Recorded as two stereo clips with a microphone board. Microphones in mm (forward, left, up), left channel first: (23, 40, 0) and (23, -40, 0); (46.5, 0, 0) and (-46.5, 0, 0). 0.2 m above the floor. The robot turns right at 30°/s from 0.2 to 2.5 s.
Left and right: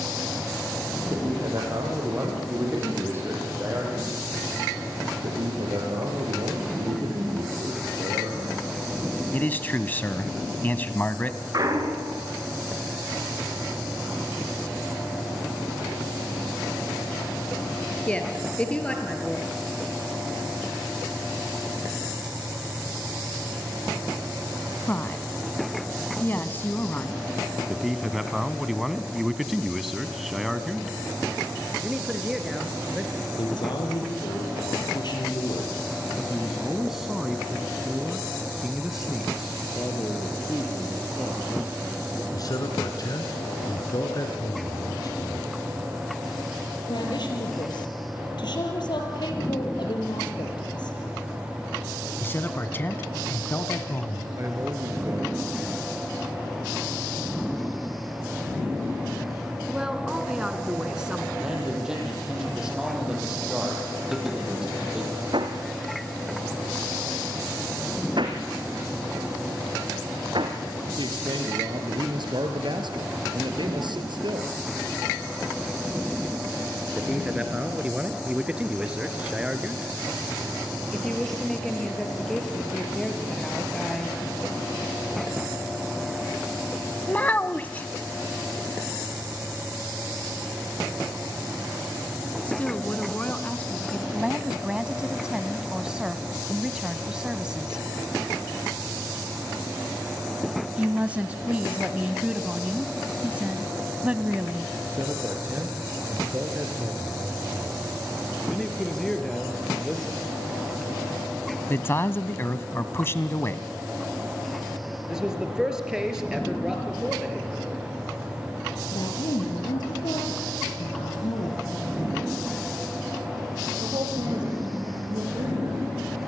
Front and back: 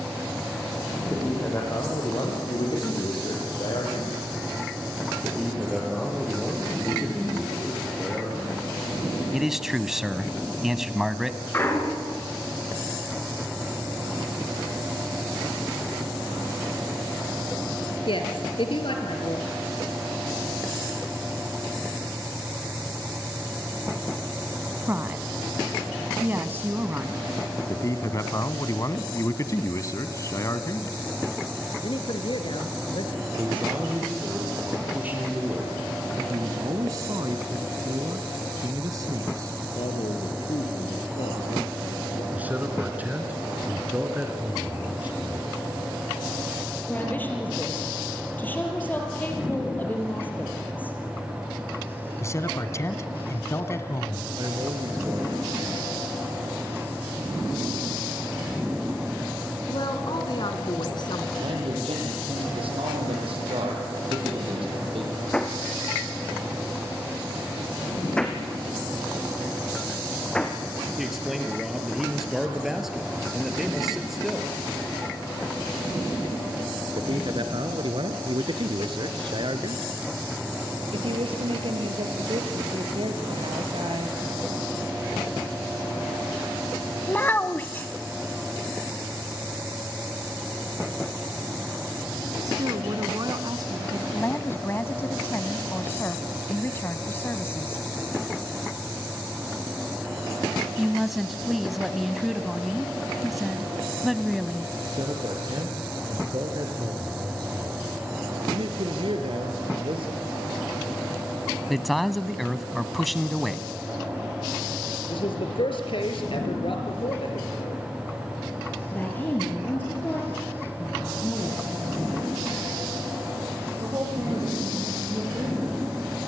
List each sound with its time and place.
1.1 s a man speaking: 75° right, 8 m; by 4.2 s 30° right, 8 m
5.2 s a man speaking: 90° right, 5.5 m
9.3 s a man speaking: 100° left, 1.1 m
11.5 s a clunk: 60° right, 3 m
18.1 s a woman speaking: 15° left, 4 m
24.9 s a woman speaking: 130° left, 1.2 m
27.7 s a man speaking: 5° right, 1.2 m
31.8 s a man speaking: 5° right, 3 m
33.4 s a man speaking: 110° left, 6 m
36.2 s a man speaking: 175° right, 1.6 m
39.8 s a man speaking: 15° left, 4.5 m
42.3 s a man speaking: 110° left, 3 m
46.9 s a woman speaking: 70° left, 5 m
52.2 s a man speaking: 40° left, 1.7 m
54.4 s a man speaking: 140° right, 3.5 m
59.7 s a woman speaking: 10° right, 2.5 m
61.4 s a man speaking: 170° right, 7.5 m
65.3 s hammering: 80° right, 3 m
71.0 s a man speaking: 95° right, 3 m
77.0 s a man speaking: 165° right, 2.5 m
80.9 s a woman speaking: 175° left, 3.5 m
87.1 s a child speaking: 45° left, 0.7 m
92.5 s a woman speaking: 155° left, 2.0 m
94.1 s a woman speaking: 25° right, 1.0 m
100.8 s a woman speaking: 95° right, 1.0 m
104.8 s a man speaking: 145° right, 3 m
108.5 s a man speaking: 170° left, 3 m
111.7 s a man speaking: 90° left, 1.1 m
115.1 s a man speaking: 10° right, 4.5 m
118.9 s a woman speaking: 70° left, 4 m
123.8 s a woman speaking: 125° right, 7 m